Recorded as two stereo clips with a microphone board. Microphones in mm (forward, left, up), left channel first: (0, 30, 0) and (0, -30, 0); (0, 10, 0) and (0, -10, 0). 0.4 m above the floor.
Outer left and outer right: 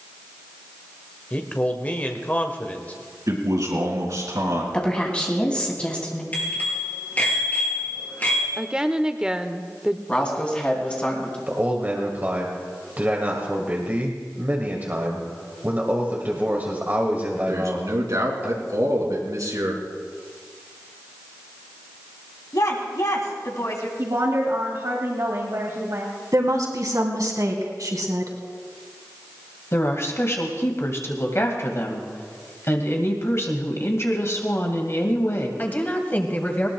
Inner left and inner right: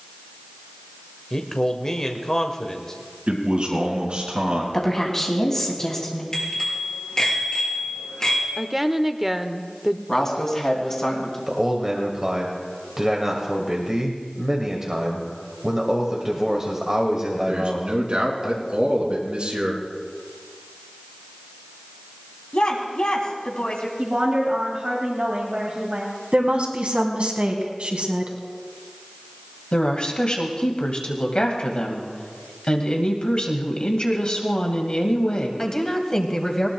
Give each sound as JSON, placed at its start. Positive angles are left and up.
{"t": 1.3, "sound": "a man speaking", "side_deg": 25, "distance_m": 1.3}
{"t": 3.3, "sound": "a man speaking", "side_deg": -65, "distance_m": 4.5}
{"t": 4.7, "sound": "a woman speaking", "side_deg": 15, "distance_m": 3.5}
{"t": 6.3, "sound": "a bicycle bell", "side_deg": 25, "distance_m": 5.5}
{"t": 8.6, "sound": "a woman speaking", "side_deg": -15, "distance_m": 0.8}
{"t": 10.1, "sound": "a woman speaking", "side_deg": 20, "distance_m": 3.5}
{"t": 11.5, "sound": "a man speaking", "side_deg": -30, "distance_m": 1.7}
{"t": 17.5, "sound": "a man speaking", "side_deg": -70, "distance_m": 4.0}
{"t": 22.5, "sound": "a woman speaking", "side_deg": 65, "distance_m": 4.0}
{"t": 24.0, "sound": "a woman speaking", "side_deg": -65, "distance_m": 3.0}
{"t": 26.3, "sound": "a woman speaking", "side_deg": -70, "distance_m": 3.0}
{"t": 29.7, "sound": "a woman speaking", "side_deg": 45, "distance_m": 2.5}
{"t": 35.6, "sound": "a woman speaking", "side_deg": 30, "distance_m": 2.0}